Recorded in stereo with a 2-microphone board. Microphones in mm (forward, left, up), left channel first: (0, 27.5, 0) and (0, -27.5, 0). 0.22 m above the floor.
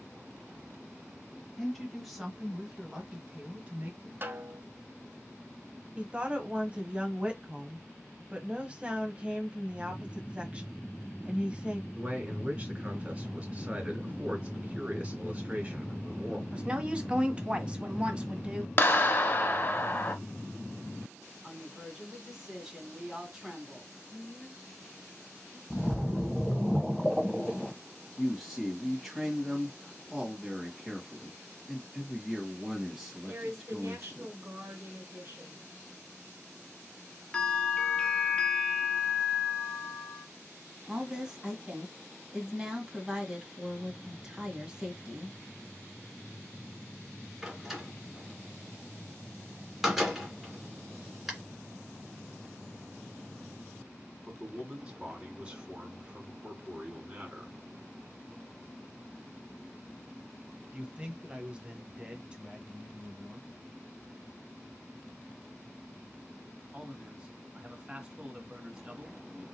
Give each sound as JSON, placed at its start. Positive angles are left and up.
{"t": 1.6, "sound": "a woman speaking", "side_deg": 5, "distance_m": 1.8}
{"t": 4.2, "sound": "a snare drum", "side_deg": -40, "distance_m": 0.8}
{"t": 6.0, "sound": "a woman speaking", "side_deg": -25, "distance_m": 1.1}
{"t": 11.9, "sound": "a man speaking", "side_deg": -20, "distance_m": 2.5}
{"t": 16.5, "sound": "a woman speaking", "side_deg": -20, "distance_m": 1.2}
{"t": 18.8, "sound": "a clap", "side_deg": 35, "distance_m": 1.0}
{"t": 21.4, "sound": "a woman speaking", "side_deg": -10, "distance_m": 2.5}
{"t": 24.1, "sound": "a woman speaking", "side_deg": -5, "distance_m": 2.5}
{"t": 25.7, "sound": "a splash", "side_deg": -10, "distance_m": 0.6}
{"t": 28.2, "sound": "a man speaking", "side_deg": -5, "distance_m": 1.9}
{"t": 33.3, "sound": "a woman speaking", "side_deg": -45, "distance_m": 2.0}
{"t": 37.3, "sound": "a bell", "side_deg": 15, "distance_m": 1.2}
{"t": 40.9, "sound": "a woman speaking", "side_deg": -10, "distance_m": 2.0}
{"t": 47.4, "sound": "a door slam", "side_deg": -5, "distance_m": 2.0}
{"t": 54.3, "sound": "a man speaking", "side_deg": -20, "distance_m": 2.5}
{"t": 60.7, "sound": "a man speaking", "side_deg": -20, "distance_m": 1.3}
{"t": 66.7, "sound": "a man speaking", "side_deg": -15, "distance_m": 2.0}